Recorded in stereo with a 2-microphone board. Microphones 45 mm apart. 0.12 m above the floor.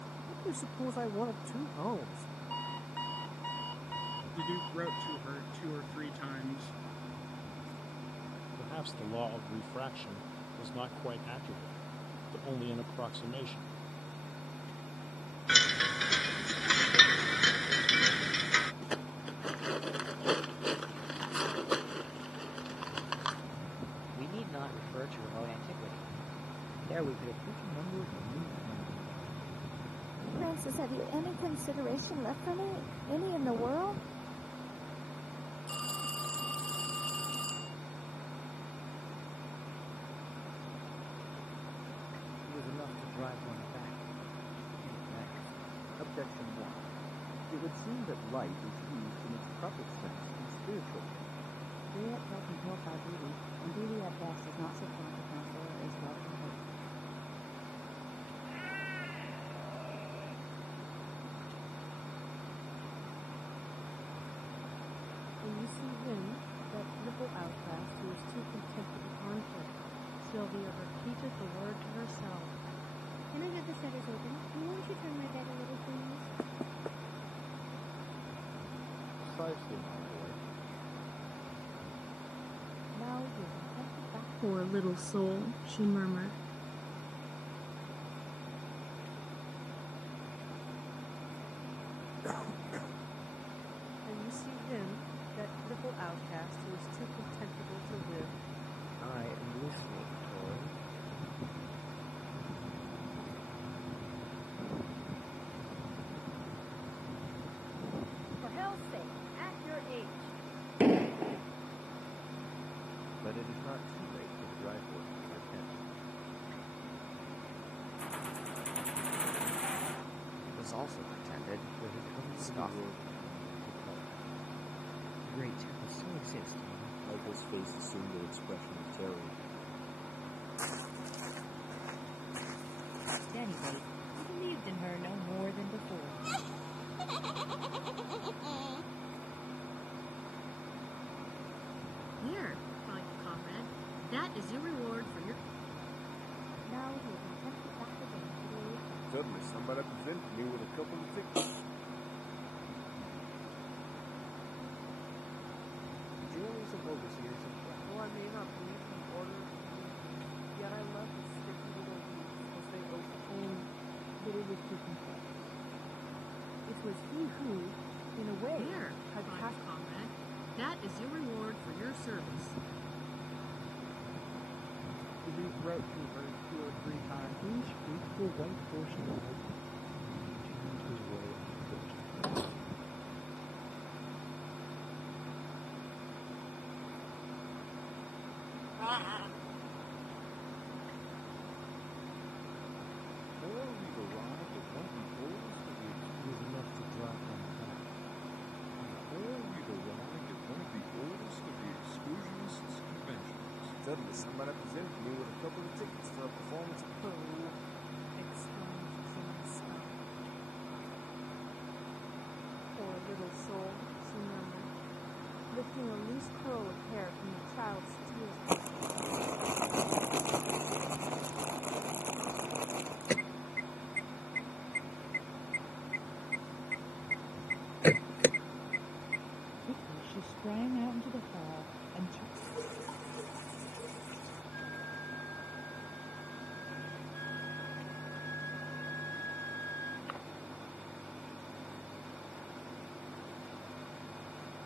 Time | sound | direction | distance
0.3 | a man speaking | 35° left (ahead or behind) | ?
2.5 | an alarm clock | 40° left (ahead or behind) | ?
4.3 | a man speaking | 10° left (ahead or behind) | ?
8.6 | a man speaking | 25° left (ahead or behind) | ?
15.5 | a chime | 5° left (ahead or behind) | ?
18.8 | dishes clattering | 20° right (ahead or behind) | ?
24.2 | a man speaking | 15° right (ahead or behind) | ?
27.5 | a man speaking | 40° left (ahead or behind) | ?
30.4 | a woman speaking | 50° right (ahead or behind) | ?
35.7 | a phone ringing | 20° left (ahead or behind) | ?
42.5 | a man speaking | 50° left (ahead or behind) | ?
46.0 | a man speaking | 35° left (ahead or behind) | ?
51.9 | a woman speaking | 45° left (ahead or behind) | ?
58.5 | a cat meowing | 20° right (ahead or behind) | ?
65.4 | a woman speaking | 50° right (ahead or behind) | ?
69.2 | a woman speaking | 30° left (ahead or behind) | ?
73.3 | a woman speaking | 60° right (ahead or behind) | ?
76.4 | knocking | 60° left (ahead or behind) | ?
79.2 | a man speaking | 25° left (ahead or behind) | ?
82.9 | a woman speaking | 50° right (ahead or behind) | ?
84.4 | a woman speaking | 10° right (ahead or behind) | ?
92.2 | a cough | 5° left (ahead or behind) | ?
94.1 | a woman speaking | 20° left (ahead or behind) | ?
99.0 | a man speaking | 50° left (ahead or behind) | ?
108.4 | a woman speaking | 30° right (ahead or behind) | ?
110.8 | an explosion | 35° right (ahead or behind) | ?
113.2 | a man speaking | 20° left (ahead or behind) | ?
118.0 | keys jangling | 20° left (ahead or behind) | ?
120.5 | a man speaking | centre (ahead or behind) | ?
121.8 | a man speaking | 20° right (ahead or behind) | ?
125.3 | a man speaking | 30° left (ahead or behind) | ?
127.0 | a man speaking | 65° left (ahead or behind) | ?
130.6 | footsteps | 80° right | ?
133.3 | a woman speaking | 55° left (ahead or behind) | ?
136.1 | laughter | 10° right (ahead or behind) | ?
142.2 | a woman speaking | 5° right (ahead or behind) | ?
146.7 | a woman speaking | centre (ahead or behind) | ?
149.1 | a man speaking | 80° left | ?
151.4 | a snare drum | 55° right (ahead or behind) | ?
156.3 | a man speaking | 5° right (ahead or behind) | ?
157.9 | a woman speaking | 75° left (ahead or behind) | ?
163.3 | a woman speaking | 10° right (ahead or behind) | ?
166.7 | a woman speaking | 70° right (ahead or behind) | ?
168.6 | a woman speaking | 10° right (ahead or behind) | ?
175.2 | a man speaking | 15° right (ahead or behind) | ?
177.4 | a man speaking | 20° left (ahead or behind) | ?
182.2 | a door slam | 45° left (ahead or behind) | ?
188.8 | a cat meowing | 55° right (ahead or behind) | ?
193.4 | a man speaking | 40° right (ahead or behind) | ?
196.2 | a man speaking | 30° left (ahead or behind) | ?
199.1 | a man speaking | 5° left (ahead or behind) | ?
203.8 | a man speaking | 80° right | ?
207.0 | a woman speaking | 80° right | ?
212.8 | a woman speaking | 60° left (ahead or behind) | ?
218.5 | crumpling | 60° right (ahead or behind) | ?
223.1 | an alarm | 50° left (ahead or behind) | ?
229.6 | a woman speaking | 25° left (ahead or behind) | ?
232.4 | dripping | 65° left (ahead or behind) | ?
234.5 | a flute | 70° left (ahead or behind) | ?
240.1 | a splash | 45° left (ahead or behind) | ?